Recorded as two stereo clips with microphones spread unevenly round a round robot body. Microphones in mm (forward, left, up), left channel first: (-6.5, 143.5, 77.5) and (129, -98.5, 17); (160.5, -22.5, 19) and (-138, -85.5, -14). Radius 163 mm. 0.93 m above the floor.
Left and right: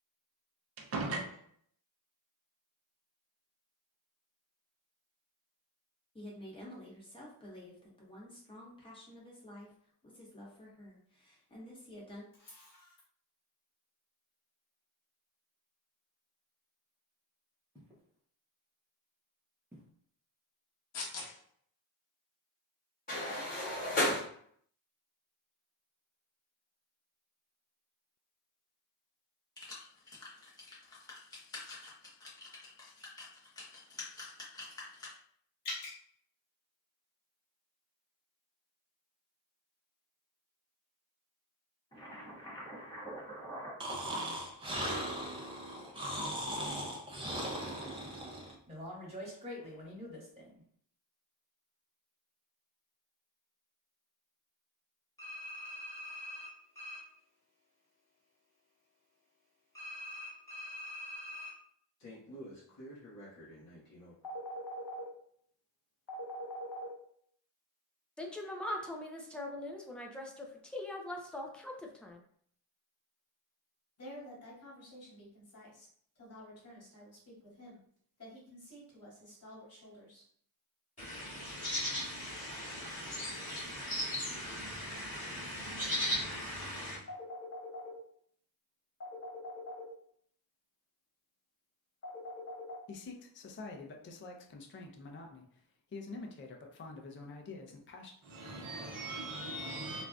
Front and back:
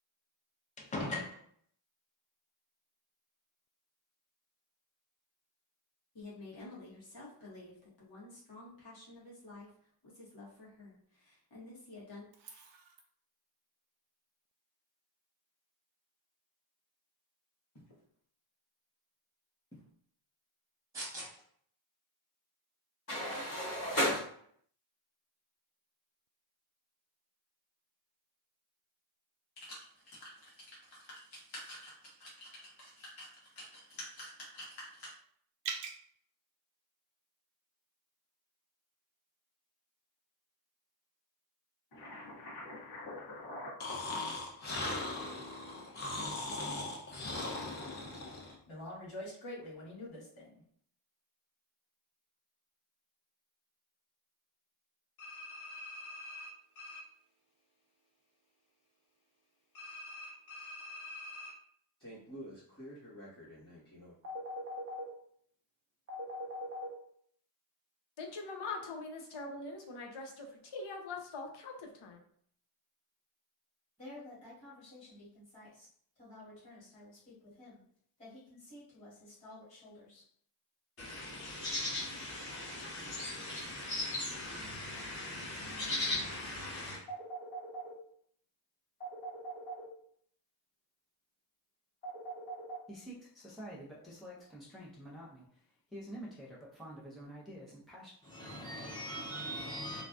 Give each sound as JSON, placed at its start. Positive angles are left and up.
{"t": 0.8, "sound": "a door slam", "azimuth_deg": -55, "distance_m": 0.6}
{"t": 6.2, "sound": "a woman speaking", "azimuth_deg": 45, "distance_m": 1.5}
{"t": 12.3, "sound": "a camera shutter", "azimuth_deg": 175, "distance_m": 0.6}
{"t": 17.8, "sound": "footsteps", "azimuth_deg": 30, "distance_m": 1.6}
{"t": 20.9, "sound": "tearing paper", "azimuth_deg": 125, "distance_m": 0.8}
{"t": 23.1, "sound": "a sliding door", "azimuth_deg": 65, "distance_m": 1.5}
{"t": 29.6, "sound": "keys jangling", "azimuth_deg": 40, "distance_m": 1.1}
{"t": 35.6, "sound": "dripping", "azimuth_deg": 180, "distance_m": 0.6}
{"t": 41.9, "sound": "boiling", "azimuth_deg": 40, "distance_m": 1.5}
{"t": 43.8, "sound": "snoring", "azimuth_deg": -30, "distance_m": 0.6}
{"t": 48.7, "sound": "a man speaking", "azimuth_deg": 5, "distance_m": 1.5}
{"t": 55.2, "sound": "typing on a keyboard", "azimuth_deg": 30, "distance_m": 1.4}
{"t": 62.0, "sound": "a man speaking", "azimuth_deg": 90, "distance_m": 1.5}
{"t": 64.2, "sound": "a phone ringing", "azimuth_deg": 135, "distance_m": 0.5}
{"t": 68.2, "sound": "a woman speaking", "azimuth_deg": 30, "distance_m": 0.6}
{"t": 74.0, "sound": "a woman speaking", "azimuth_deg": 85, "distance_m": 1.6}
{"t": 81.0, "sound": "a bird", "azimuth_deg": 60, "distance_m": 1.9}
{"t": 87.1, "sound": "a phone ringing", "azimuth_deg": 80, "distance_m": 1.6}
{"t": 92.9, "sound": "a man speaking", "azimuth_deg": 115, "distance_m": 0.6}
{"t": 98.2, "sound": "a phone ringing", "azimuth_deg": -65, "distance_m": 0.8}